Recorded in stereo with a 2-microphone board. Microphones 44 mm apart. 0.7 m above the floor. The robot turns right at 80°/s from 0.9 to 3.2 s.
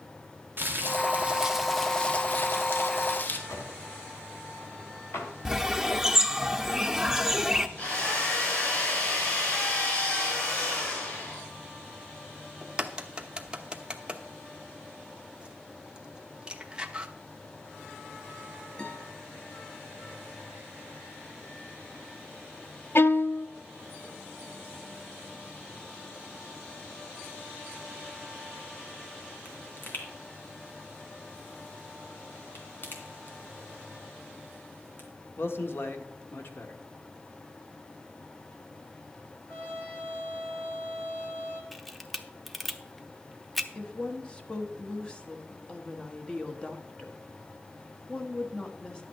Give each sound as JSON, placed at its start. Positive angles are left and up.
{"t": 0.6, "sound": "crumpling", "azimuth_deg": -65, "distance_m": 1.5}
{"t": 3.5, "sound": "a drawer", "side_deg": 85, "distance_m": 2.0}
{"t": 5.5, "sound": "a bird", "side_deg": -10, "distance_m": 0.7}
{"t": 7.8, "sound": "a drill", "side_deg": 35, "distance_m": 7.0}
{"t": 12.6, "sound": "a crack", "side_deg": -20, "distance_m": 0.9}
{"t": 18.8, "sound": "a guitar", "side_deg": 30, "distance_m": 3.5}
{"t": 22.9, "sound": "a violin", "side_deg": 55, "distance_m": 0.6}
{"t": 29.4, "sound": "a pop", "side_deg": 50, "distance_m": 2.5}
{"t": 35.4, "sound": "a man speaking", "side_deg": 55, "distance_m": 1.4}
{"t": 39.5, "sound": "a trumpet", "side_deg": 55, "distance_m": 2.5}
{"t": 41.7, "sound": "a camera shutter", "side_deg": 0, "distance_m": 0.8}
{"t": 43.8, "sound": "a woman speaking", "side_deg": 20, "distance_m": 1.2}